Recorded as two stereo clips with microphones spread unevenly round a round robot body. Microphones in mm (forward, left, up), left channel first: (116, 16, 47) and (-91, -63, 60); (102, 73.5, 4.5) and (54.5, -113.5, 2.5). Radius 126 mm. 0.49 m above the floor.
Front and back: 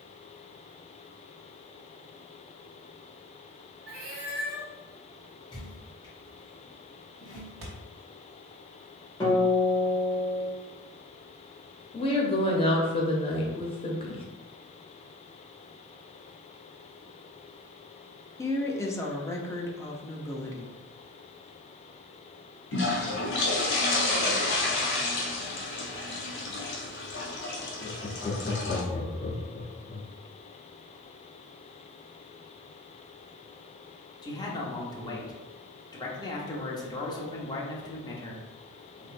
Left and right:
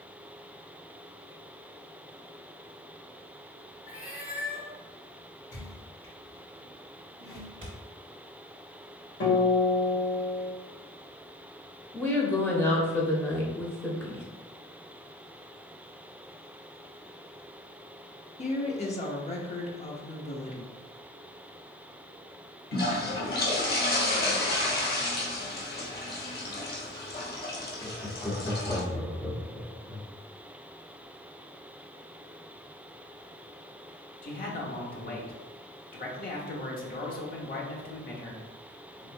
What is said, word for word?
We're going out for the night with the bee. Here is our record of nobility. She had not long to wait. Directly afterwards, the door was opened wide enough to admit her.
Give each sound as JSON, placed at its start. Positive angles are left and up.
{"t": 3.9, "sound": "a cat meowing", "azimuth_deg": 155, "distance_m": 1.8}
{"t": 5.5, "sound": "a squeak", "azimuth_deg": 95, "distance_m": 1.7}
{"t": 7.6, "sound": "a thud", "azimuth_deg": -155, "distance_m": 1.3}
{"t": 9.2, "sound": "a guitar", "azimuth_deg": 90, "distance_m": 2.0}
{"t": 11.9, "sound": "a woman speaking", "azimuth_deg": 10, "distance_m": 1.3}
{"t": 18.4, "sound": "a woman speaking", "azimuth_deg": 80, "distance_m": 0.8}
{"t": 22.7, "sound": "a toilet flushing", "azimuth_deg": 45, "distance_m": 1.5}
{"t": 27.8, "sound": "laughter", "azimuth_deg": 10, "distance_m": 0.8}
{"t": 34.2, "sound": "a man speaking", "azimuth_deg": 80, "distance_m": 1.1}